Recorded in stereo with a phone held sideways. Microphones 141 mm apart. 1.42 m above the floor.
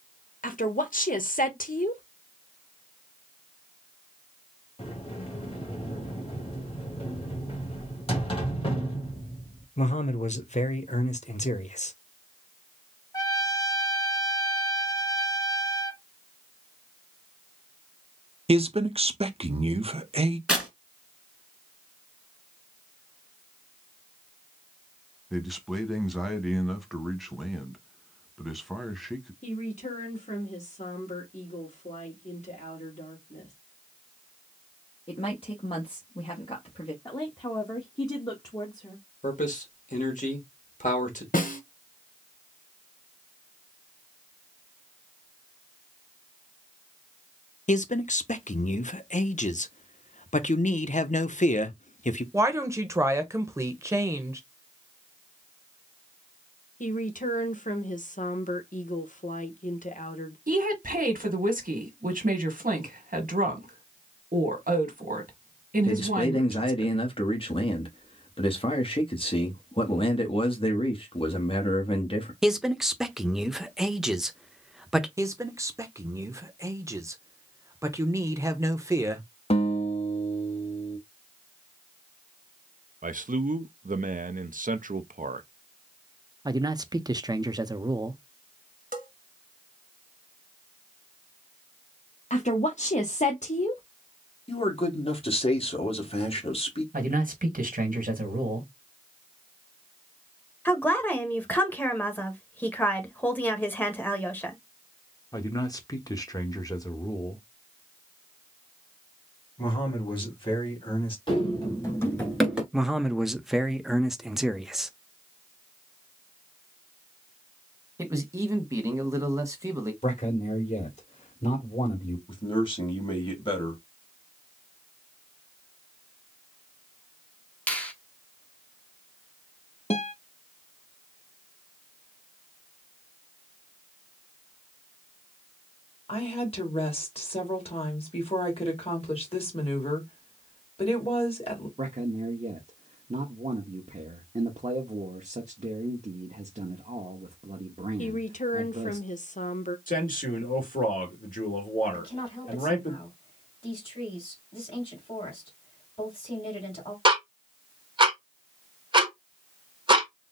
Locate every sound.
0.4 s a woman speaking: 75° left (ahead or behind), 1.1 m
4.8 s a sliding door: 40° left (ahead or behind), 1.6 m
9.8 s a man speaking: 55° left (ahead or behind), 0.7 m
13.1 s a trumpet: 25° left (ahead or behind), 0.9 m
18.5 s a man speaking: 45° right (ahead or behind), 0.6 m
20.5 s tearing paper: 5° right (ahead or behind), 1.5 m
25.3 s a man speaking: centre (ahead or behind), 1.1 m
29.4 s a woman speaking: 55° left (ahead or behind), 1.7 m
35.1 s a woman speaking: 40° left (ahead or behind), 0.8 m
37.0 s a woman speaking: 30° left (ahead or behind), 1.0 m
39.2 s a man speaking: 65° left (ahead or behind), 1.5 m
41.3 s a snare drum: 80° left, 0.8 m
47.7 s a man speaking: 60° left (ahead or behind), 0.6 m
52.3 s a woman speaking: 20° right (ahead or behind), 0.8 m
56.8 s a woman speaking: 65° left (ahead or behind), 0.8 m
60.5 s a woman speaking: 85° right, 1.5 m
65.8 s a man speaking: 40° left (ahead or behind), 0.9 m
72.4 s a man speaking: 5° right (ahead or behind), 0.8 m
75.2 s a man speaking: 20° right (ahead or behind), 0.7 m
79.5 s a guitar: 45° left (ahead or behind), 0.6 m
83.0 s a man speaking: 75° right (ahead or behind), 0.5 m
86.5 s a man speaking: 30° right (ahead or behind), 0.5 m
88.9 s a bell: 75° right (ahead or behind), 0.9 m
92.3 s a woman speaking: 55° left (ahead or behind), 0.9 m
94.5 s a man speaking: 45° left (ahead or behind), 1.4 m
96.9 s a man speaking: 90° right, 1.5 m
100.7 s a woman speaking: 15° left (ahead or behind), 1.0 m
105.3 s a man speaking: 25° left (ahead or behind), 1.0 m
109.6 s a man speaking: 35° left (ahead or behind), 2.0 m
111.3 s running footsteps: 35° left (ahead or behind), 1.9 m; by 112.6 s 10° right (ahead or behind), 1.4 m
112.7 s a man speaking: centre (ahead or behind), 0.6 m
118.0 s a man speaking: 20° right (ahead or behind), 1.1 m
120.0 s a man speaking: 50° left (ahead or behind), 2 m
122.3 s a man speaking: 40° left (ahead or behind), 1.8 m
127.7 s a finger snap: 10° left (ahead or behind), 0.8 m
129.9 s a guitar: 50° left (ahead or behind), 0.7 m
136.1 s a woman speaking: 45° left (ahead or behind), 1.8 m
141.8 s a man speaking: 55° right (ahead or behind), 0.9 m
148.0 s a woman speaking: 60° left (ahead or behind), 0.6 m
149.9 s a man speaking: 75° left (ahead or behind), 2 m
151.9 s a woman speaking: 40° left (ahead or behind), 2 m
157.1 s ticking: 35° right (ahead or behind), 0.9 m